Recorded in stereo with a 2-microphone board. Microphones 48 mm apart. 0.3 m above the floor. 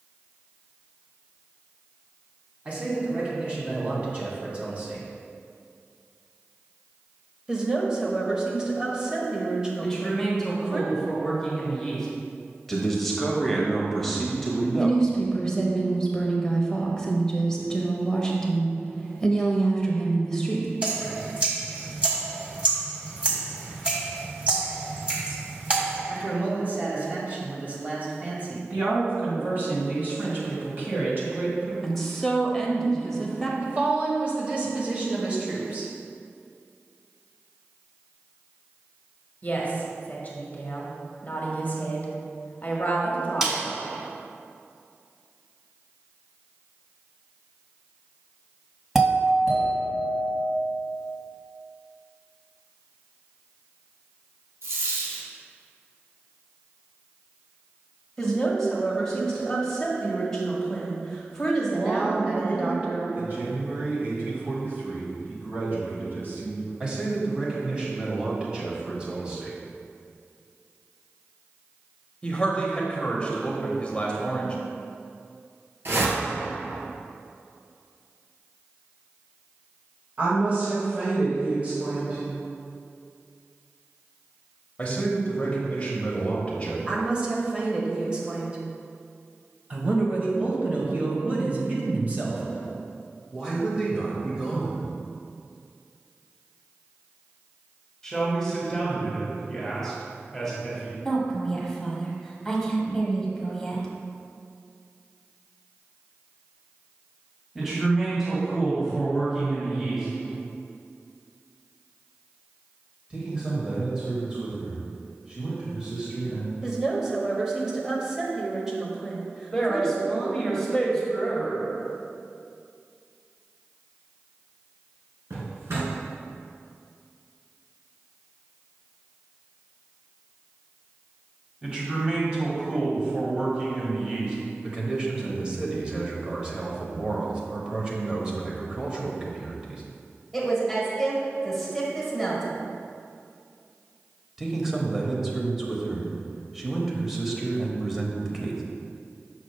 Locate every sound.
2.6 s a man speaking: 35° right (ahead or behind), 2 m
7.5 s a woman speaking: 20° right (ahead or behind), 0.9 m
9.8 s a man speaking: 10° left (ahead or behind), 1.3 m
12.7 s a man speaking: 5° left (ahead or behind), 1.0 m
14.8 s a woman speaking: 15° left (ahead or behind), 0.9 m
20.8 s dripping: 30° right (ahead or behind), 2 m
26.1 s a man speaking: 35° right (ahead or behind), 1.5 m
28.7 s a woman speaking: 45° right (ahead or behind), 2 m
31.8 s a woman speaking: 5° left (ahead or behind), 0.9 m
33.6 s a woman speaking: 30° right (ahead or behind), 1.2 m
39.4 s a woman speaking: 40° left (ahead or behind), 1.1 m
43.4 s a snare drum: 5° right (ahead or behind), 1.3 m
49.0 s a doorbell: 10° right (ahead or behind), 2 m
54.6 s a dropped coin: 75° right (ahead or behind), 2 m
58.2 s a woman speaking: 10° left (ahead or behind), 1.7 m
61.7 s a man speaking: 25° right (ahead or behind), 1.2 m
63.1 s a man speaking: 50° right (ahead or behind), 1.7 m
66.8 s a man speaking: 20° right (ahead or behind), 1.7 m
72.2 s a man speaking: 25° left (ahead or behind), 1.0 m
75.8 s a whoosh: 60° right (ahead or behind), 1.6 m
80.2 s a woman speaking: 35° right (ahead or behind), 1.7 m
84.8 s a man speaking: 25° left (ahead or behind), 0.9 m
86.9 s a woman speaking: 20° right (ahead or behind), 1.0 m
89.7 s a man speaking: 35° right (ahead or behind), 1.3 m
93.3 s a man speaking: 15° right (ahead or behind), 1.0 m
98.0 s a man speaking: 10° left (ahead or behind), 1.5 m
101.0 s a woman speaking: 5° left (ahead or behind), 1.4 m
107.5 s a man speaking: 10° right (ahead or behind), 1.9 m
113.1 s a man speaking: 20° right (ahead or behind), 1.5 m
116.6 s a woman speaking: 15° right (ahead or behind), 1.1 m
119.5 s a man speaking: 10° left (ahead or behind), 1.4 m
125.3 s a drawer: 75° right (ahead or behind), 1.9 m
131.6 s a man speaking: 25° right (ahead or behind), 1.8 m
134.6 s a man speaking: 20° right (ahead or behind), 1.0 m
140.3 s a woman speaking: 5° left (ahead or behind), 1.5 m
144.4 s a man speaking: 5° right (ahead or behind), 0.9 m